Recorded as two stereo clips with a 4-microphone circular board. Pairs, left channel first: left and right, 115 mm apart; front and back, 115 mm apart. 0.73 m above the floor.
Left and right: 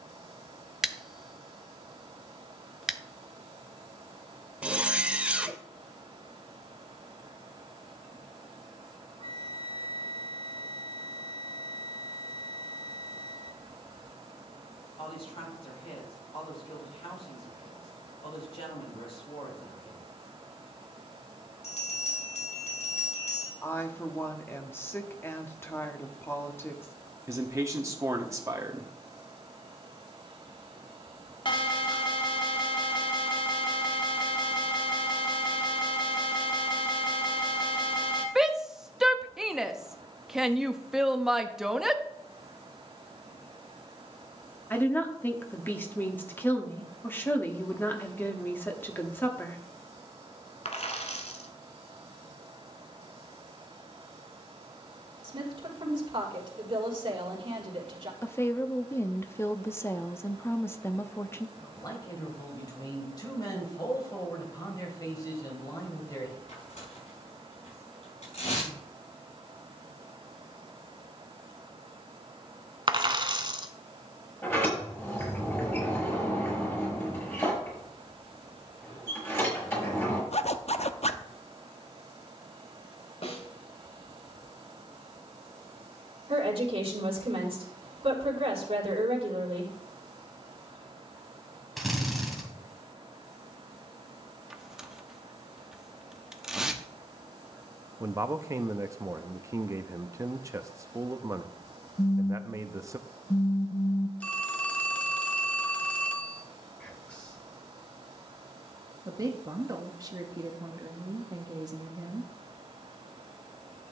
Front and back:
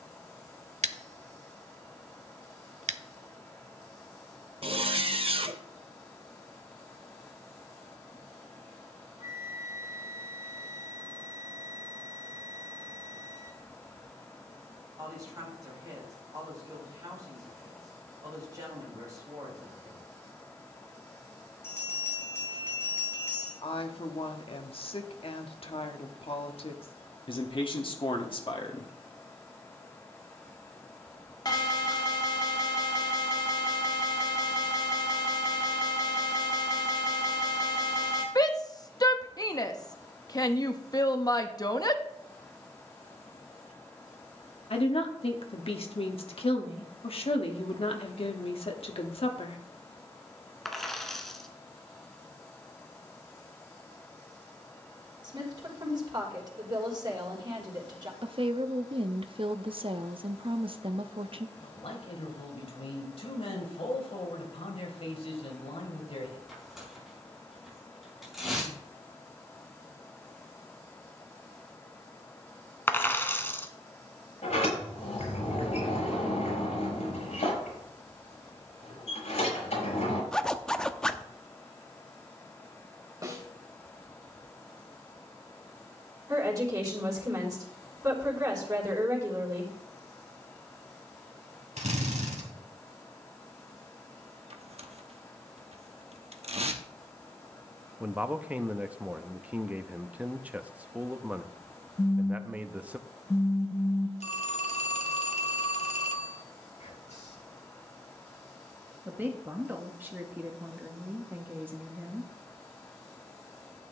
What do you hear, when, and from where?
0.8 s scissors: 175° right, 0.6 m
4.6 s a zipper: 165° right, 0.6 m
9.2 s a flute: 120° left, 2.5 m
15.0 s a woman speaking: 120° left, 4.5 m
21.6 s a bell: 70° left, 3.5 m
23.6 s a woman speaking: 25° left, 1.2 m
27.3 s a man speaking: 30° right, 1.3 m
31.4 s an alarm: 50° left, 1.4 m
38.4 s a shout: 5° right, 0.9 m
44.7 s a woman speaking: 20° left, 1.3 m
50.6 s a dropped coin: 90° left, 1.3 m
55.2 s a woman speaking: 130° right, 3 m
58.2 s a woman speaking: 155° left, 0.7 m
61.6 s a man speaking: 35° left, 3 m
66.5 s tearing paper: 90° left, 5.5 m
72.9 s a dropped coin: 65° right, 0.8 m
74.4 s a sliding door: 20° left, 6.5 m
80.3 s a zipper: 85° left, 0.6 m
83.2 s a snare drum: 120° left, 1.5 m
86.3 s a woman speaking: 120° right, 3 m
91.8 s a drill: straight behind, 2.5 m
94.5 s tearing paper: 175° right, 0.9 m
98.0 s a man speaking: 115° right, 0.6 m
102.0 s a phone buzzing: 70° left, 0.8 m
104.2 s a phone ringing: 15° left, 1.2 m
106.8 s whispering: 10° left, 5 m
109.0 s a woman speaking: 115° right, 1.0 m